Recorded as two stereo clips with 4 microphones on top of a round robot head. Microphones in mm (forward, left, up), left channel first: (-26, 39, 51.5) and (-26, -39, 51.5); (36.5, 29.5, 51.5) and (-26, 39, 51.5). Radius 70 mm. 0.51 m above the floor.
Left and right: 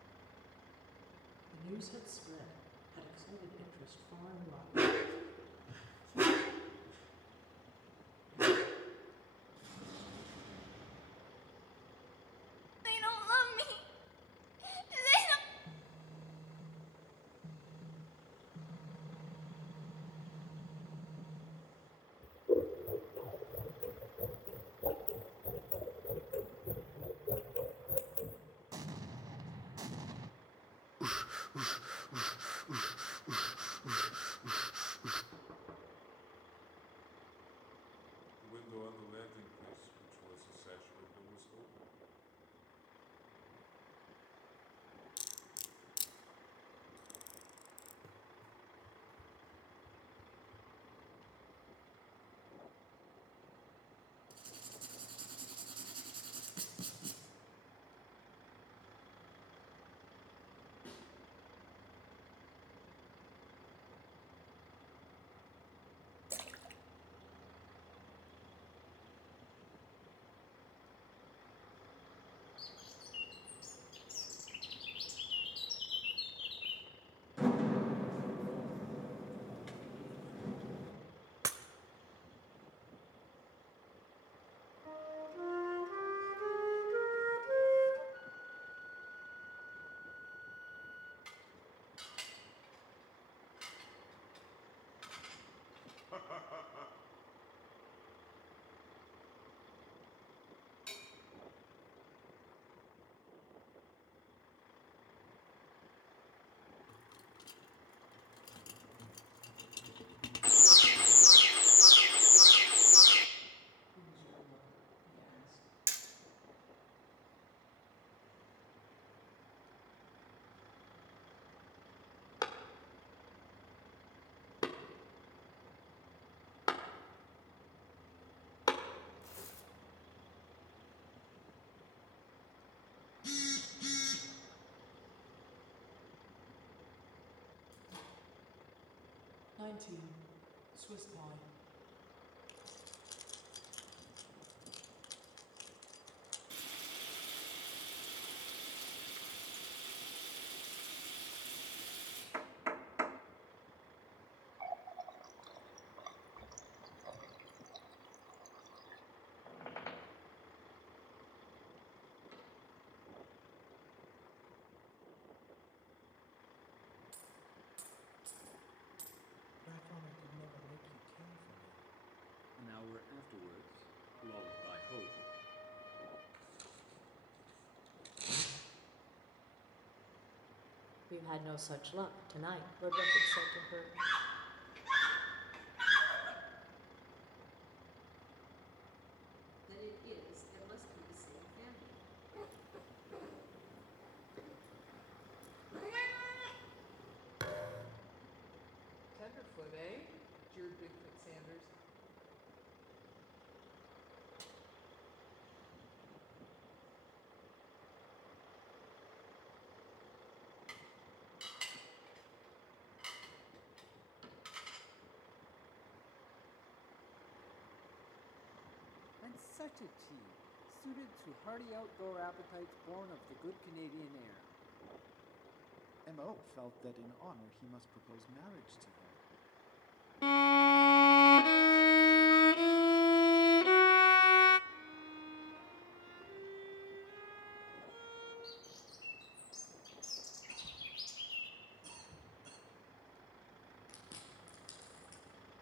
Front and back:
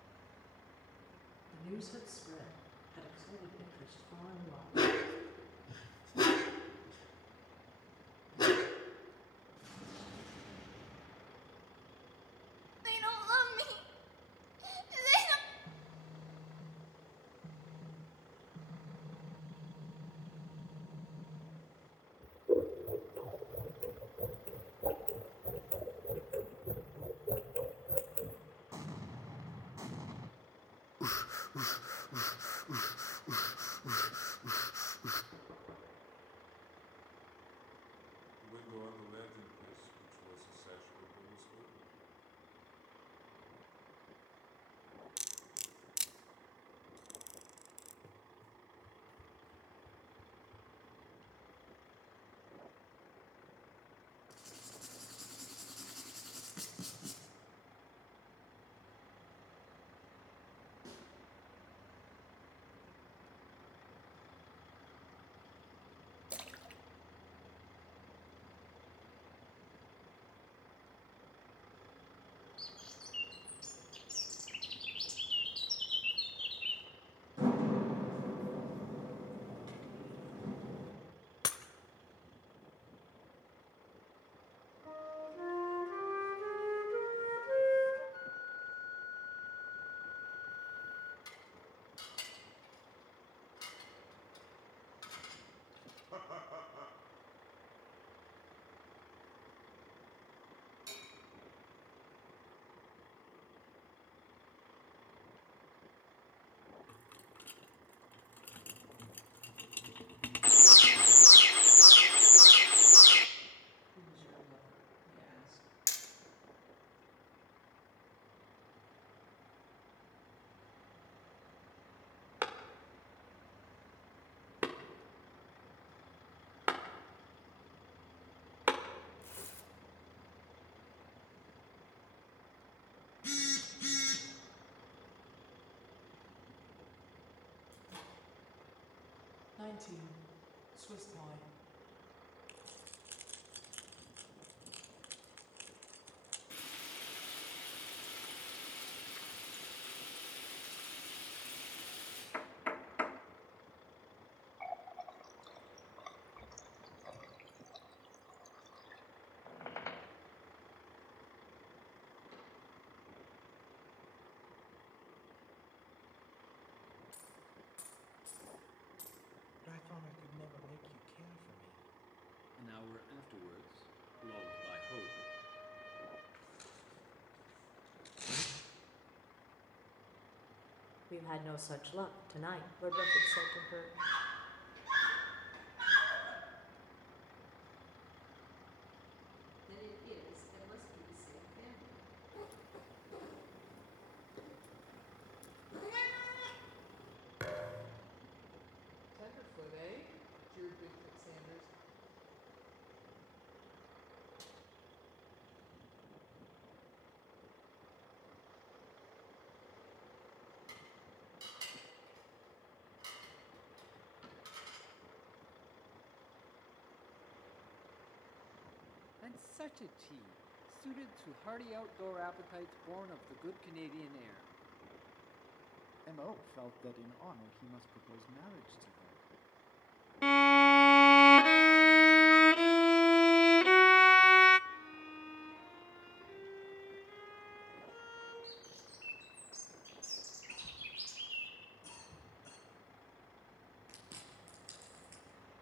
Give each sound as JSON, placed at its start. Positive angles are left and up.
{"t": 1.5, "sound": "a woman speaking", "azimuth_deg": -95, "distance_m": 5.0}
{"t": 4.7, "sound": "a dog barking", "azimuth_deg": -25, "distance_m": 2.5}
{"t": 9.6, "sound": "an explosion", "azimuth_deg": -90, "distance_m": 5.0}
{"t": 12.8, "sound": "crying", "azimuth_deg": 145, "distance_m": 1.0}
{"t": 15.5, "sound": "a phone buzzing", "azimuth_deg": -135, "distance_m": 8.5}
{"t": 22.2, "sound": "scissors", "azimuth_deg": 120, "distance_m": 1.4}
{"t": 28.7, "sound": "an explosion", "azimuth_deg": -130, "distance_m": 0.5}
{"t": 31.0, "sound": "breathing", "azimuth_deg": -10, "distance_m": 0.6}
{"t": 35.3, "sound": "knocking", "azimuth_deg": -145, "distance_m": 3.5}
{"t": 38.4, "sound": "a man speaking", "azimuth_deg": 145, "distance_m": 3.0}
{"t": 45.2, "sound": "cutlery clinking", "azimuth_deg": 90, "distance_m": 0.6}
{"t": 48.0, "sound": "running footsteps", "azimuth_deg": -120, "distance_m": 0.5}
{"t": 54.3, "sound": "writing", "azimuth_deg": -105, "distance_m": 2.5}
{"t": 60.9, "sound": "a snare drum", "azimuth_deg": 160, "distance_m": 8.0}
{"t": 66.3, "sound": "a splash", "azimuth_deg": -130, "distance_m": 1.0}
{"t": 72.6, "sound": "a bird", "azimuth_deg": 70, "distance_m": 1.2}
{"t": 77.4, "sound": "a door slam", "azimuth_deg": 180, "distance_m": 6.5}
{"t": 81.4, "sound": "breaking glass", "azimuth_deg": -30, "distance_m": 0.6}
{"t": 84.8, "sound": "a flute", "azimuth_deg": -135, "distance_m": 2.5}
{"t": 88.1, "sound": "a flute", "azimuth_deg": 0, "distance_m": 1.2}
{"t": 91.2, "sound": "dishes clattering", "azimuth_deg": -10, "distance_m": 3.0}
{"t": 96.1, "sound": "laughter", "azimuth_deg": 160, "distance_m": 2.0}
{"t": 100.9, "sound": "a bell", "azimuth_deg": 165, "distance_m": 4.5}
{"t": 106.9, "sound": "a rattle", "azimuth_deg": 50, "distance_m": 0.6}
{"t": 110.4, "sound": "an alarm", "azimuth_deg": 35, "distance_m": 1.0}
{"t": 114.0, "sound": "a woman speaking", "azimuth_deg": 95, "distance_m": 6.5}
{"t": 115.9, "sound": "hammering", "azimuth_deg": -35, "distance_m": 1.6}
{"t": 122.4, "sound": "a clap", "azimuth_deg": 120, "distance_m": 1.9}
{"t": 129.2, "sound": "tearing paper", "azimuth_deg": 40, "distance_m": 1.8}
{"t": 133.2, "sound": "a phone buzzing", "azimuth_deg": 45, "distance_m": 4.0}
{"t": 137.7, "sound": "a microwave", "azimuth_deg": 120, "distance_m": 7.0}
{"t": 139.6, "sound": "a woman speaking", "azimuth_deg": -100, "distance_m": 3.5}
{"t": 142.5, "sound": "keys jangling", "azimuth_deg": 120, "distance_m": 1.1}
{"t": 146.5, "sound": "frying", "azimuth_deg": -70, "distance_m": 7.0}
{"t": 152.3, "sound": "knocking", "azimuth_deg": -60, "distance_m": 0.8}
{"t": 154.6, "sound": "a running tap", "azimuth_deg": -90, "distance_m": 1.0}
{"t": 159.5, "sound": "a squeak", "azimuth_deg": 30, "distance_m": 1.7}
{"t": 162.3, "sound": "a cupboard door", "azimuth_deg": -145, "distance_m": 7.5}
{"t": 167.1, "sound": "a dropped coin", "azimuth_deg": -75, "distance_m": 5.0}
{"t": 169.6, "sound": "a man speaking", "azimuth_deg": 65, "distance_m": 2.5}
{"t": 172.6, "sound": "a man speaking", "azimuth_deg": -105, "distance_m": 1.5}
{"t": 174.1, "sound": "a trumpet", "azimuth_deg": 100, "distance_m": 3.5}
{"t": 176.3, "sound": "tearing paper", "azimuth_deg": -90, "distance_m": 2.5}
{"t": 181.1, "sound": "a woman speaking", "azimuth_deg": -60, "distance_m": 1.5}
{"t": 182.9, "sound": "a scream", "azimuth_deg": -175, "distance_m": 5.0}
{"t": 189.7, "sound": "a woman speaking", "azimuth_deg": -135, "distance_m": 6.5}
{"t": 192.3, "sound": "a cat meowing", "azimuth_deg": -10, "distance_m": 1.8}
{"t": 197.4, "sound": "a thud", "azimuth_deg": -120, "distance_m": 1.9}
{"t": 199.1, "sound": "a woman speaking", "azimuth_deg": 160, "distance_m": 2.0}
{"t": 204.4, "sound": "a snare drum", "azimuth_deg": -145, "distance_m": 2.5}
{"t": 210.7, "sound": "dishes clattering", "azimuth_deg": -170, "distance_m": 3.5}
{"t": 214.2, "sound": "a cupboard door", "azimuth_deg": -115, "distance_m": 3.5}
{"t": 219.2, "sound": "a man speaking", "azimuth_deg": 100, "distance_m": 0.9}
{"t": 226.1, "sound": "a man speaking", "azimuth_deg": 20, "distance_m": 0.9}
{"t": 230.2, "sound": "a violin", "azimuth_deg": 70, "distance_m": 0.6}
{"t": 234.7, "sound": "a violin", "azimuth_deg": -90, "distance_m": 7.0}
{"t": 238.4, "sound": "a bird", "azimuth_deg": 125, "distance_m": 2.5}
{"t": 240.5, "sound": "a cough", "azimuth_deg": -60, "distance_m": 4.0}
{"t": 243.9, "sound": "chewing", "azimuth_deg": 130, "distance_m": 4.5}